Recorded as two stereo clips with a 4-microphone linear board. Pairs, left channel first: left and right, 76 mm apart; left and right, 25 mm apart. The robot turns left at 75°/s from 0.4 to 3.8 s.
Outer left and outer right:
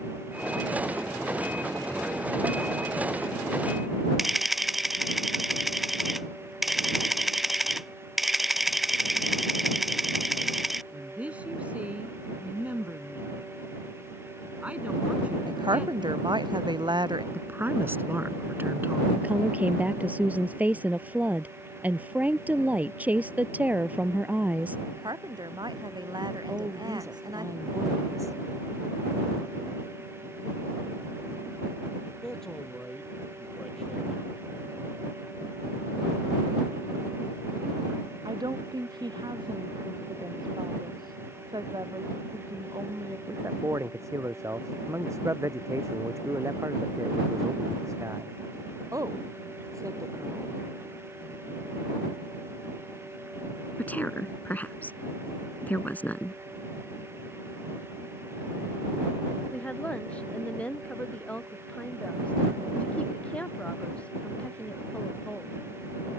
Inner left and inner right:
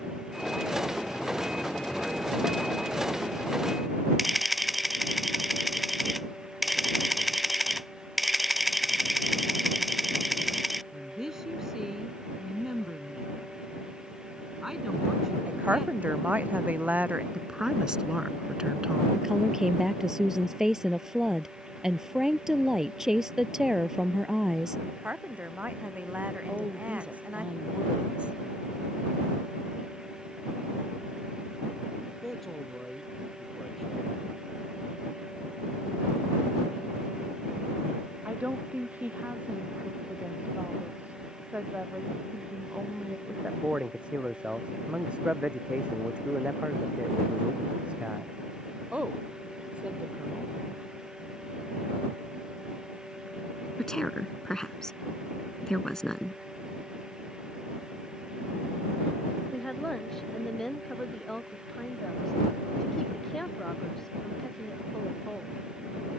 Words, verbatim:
Carpenter might have a ladder. The primest lark, returned Tom. Color came back to Susan's face in a flood, and frank delight chased the terror from her eyes. Carpenter might have a ladder and oh, an axe, and I words. That's all right, replied Shaggy. I don't think he has any proof against Aldous, said Beverly, thinking only of the... That board and concealed herself among the scrub vegetation which grew in that part of the pit which was open to the sky. Oh, said the Colonel. For terror, perhaps. There was none. We had lunch, and the men covered the elk with pine boughs to keep the camp robbers from pecking it full of holes.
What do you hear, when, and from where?
4.2 s a camera shutter: 5° right (ahead or behind)
10.9 s a woman speaking: 20° right (ahead or behind)
15.5 s a woman speaking: 80° right
17.3 s a woman speaking: 30° right (ahead or behind)
19.1 s a woman speaking: 20° right (ahead or behind)
24.9 s a woman speaking: 70° right (ahead or behind)
26.5 s a woman speaking: 45° right (ahead or behind)
32.2 s a man speaking: 5° left (ahead or behind)
38.2 s a woman speaking: 70° right (ahead or behind)
43.3 s a man speaking: 40° right (ahead or behind)
48.9 s a woman speaking: 50° right (ahead or behind)
53.8 s a woman speaking: 25° left (ahead or behind)
59.5 s a woman speaking: 15° left (ahead or behind)